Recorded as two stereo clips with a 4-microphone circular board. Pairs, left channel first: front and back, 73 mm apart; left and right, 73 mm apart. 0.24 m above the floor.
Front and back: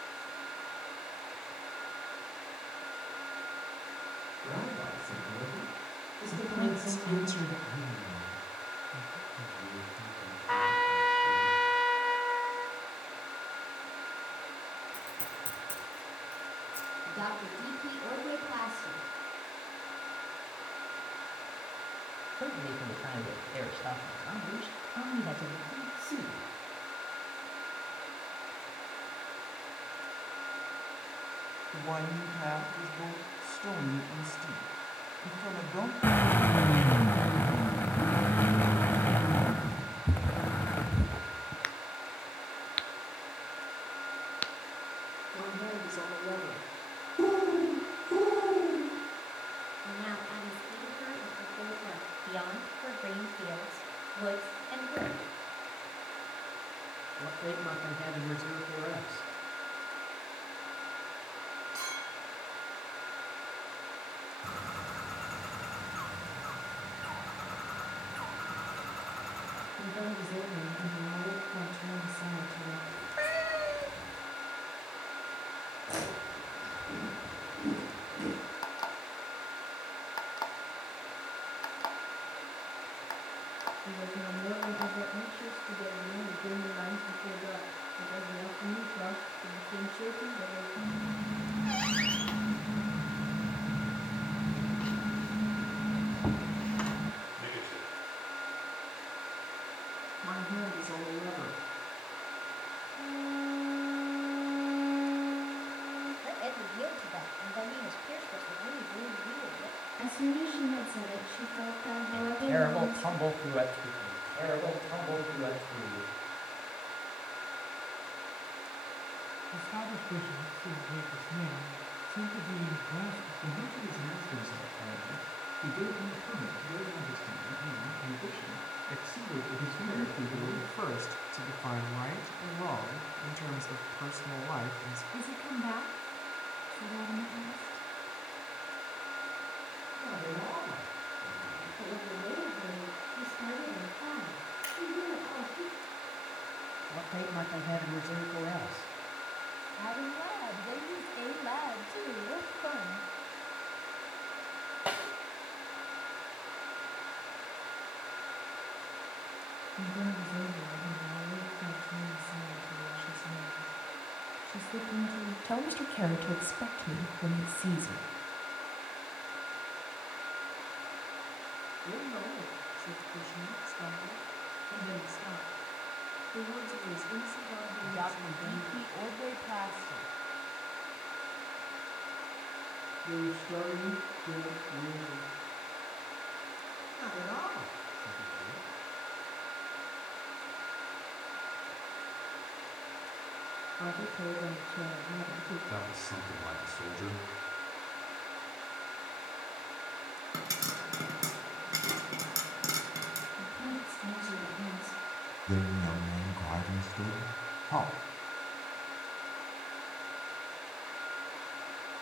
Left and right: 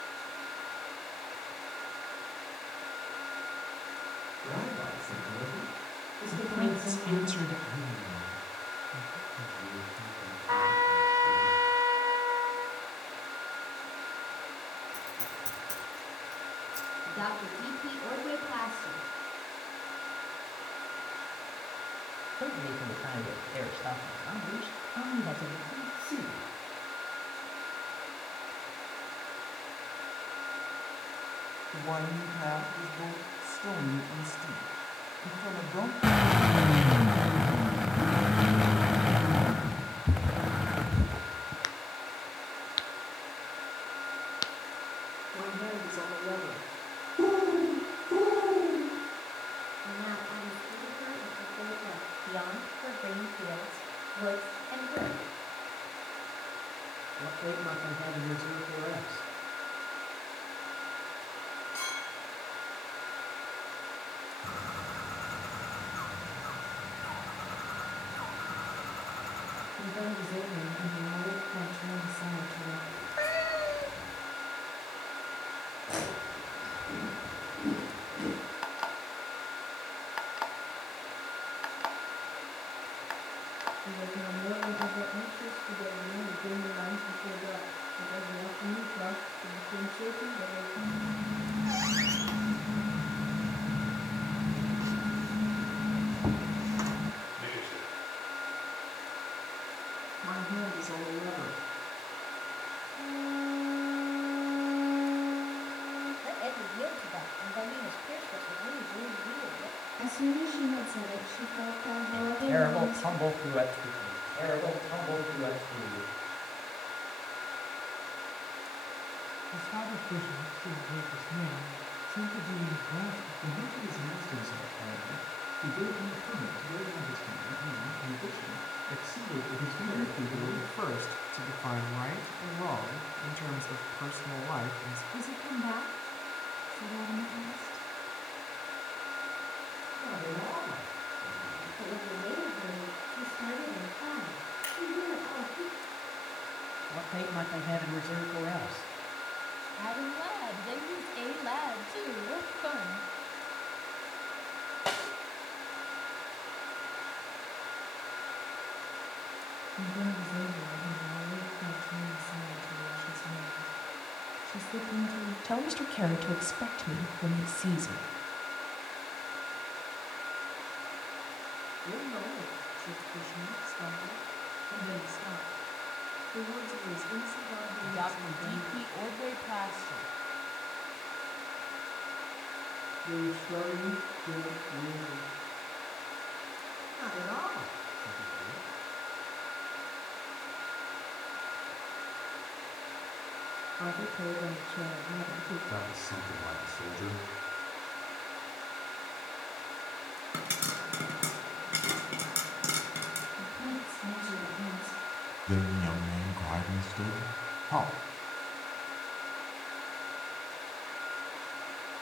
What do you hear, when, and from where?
4.4 s a man speaking: straight behind, 7 m; by 7.3 s 145° right, 6.5 m
6.3 s a woman speaking: 15° right, 3 m
7.7 s a man speaking: 15° left, 4 m
10.5 s a trumpet: 85° right, 0.9 m
14.9 s scissors: 125° right, 5.5 m
17.1 s a woman speaking: 160° left, 4 m
22.4 s a man speaking: 125° right, 1.7 m
26.0 s a man speaking: 160° right, 5.5 m
31.7 s a woman speaking: 75° left, 1.7 m
36.0 s a drill: 10° right, 0.8 m
41.6 s a crack: 70° left, 0.5 m
45.3 s a woman speaking: 20° right, 5 m
47.2 s a bird: 85° right, 4 m
49.8 s a woman speaking: 95° right, 4 m
52.3 s a woman speaking: 90° right, 1.8 m
55.0 s a dropped coin: 110° left, 1.2 m
57.2 s a man speaking: 80° right, 3 m
61.8 s a clink: 145° left, 7.5 m
64.4 s a bird: 95° left, 1.4 m
69.8 s a woman speaking: 170° right, 4.5 m
72.9 s a cat meowing: 130° left, 1.4 m
75.9 s chewing: 165° right, 7 m
78.6 s an alarm clock: 15° right, 1.1 m
83.8 s a woman speaking: 100° right, 2.5 m
90.8 s a squeak: 70° right, 0.9 m
97.4 s a man speaking: 145° right, 4 m
100.2 s a woman speaking: 115° right, 2.5 m
103.0 s a violin: 120° right, 1.9 m
106.2 s a woman speaking: 120° right, 1.5 m
110.0 s a woman speaking: 110° right, 4 m
112.1 s a man speaking: 125° right, 1.4 m
114.0 s a man speaking: 135° left, 8 m
119.5 s a man speaking: 55° left, 2.0 m
123.4 s a man speaking: 105° right, 3.5 m
129.6 s a man speaking: 40° left, 1.5 m
135.1 s a woman speaking: 65° left, 2 m
140.0 s a man speaking: 165° right, 6.5 m
141.8 s a woman speaking: 150° right, 5.5 m
144.6 s scissors: 145° left, 7 m
146.9 s a man speaking: 15° left, 1.3 m
149.8 s a woman speaking: straight ahead, 1.2 m
154.9 s a snare drum: 170° left, 1.4 m
159.8 s a woman speaking: 115° left, 3 m
165.4 s a woman speaking: 20° left, 1.2 m
171.8 s a woman speaking: 45° right, 2.5 m
177.8 s a woman speaking: 170° left, 1.0 m
183.1 s a woman speaking: 135° right, 2.5 m
186.9 s a man speaking: 15° right, 2.5 m
193.8 s a woman speaking: 5° right, 3 m
195.7 s a man speaking: 80° left, 2.5 m
200.3 s a pop: 145° right, 1.9 m
203.4 s a woman speaking: 160° left, 9.5 m
205.5 s a man speaking: 5° left, 1.5 m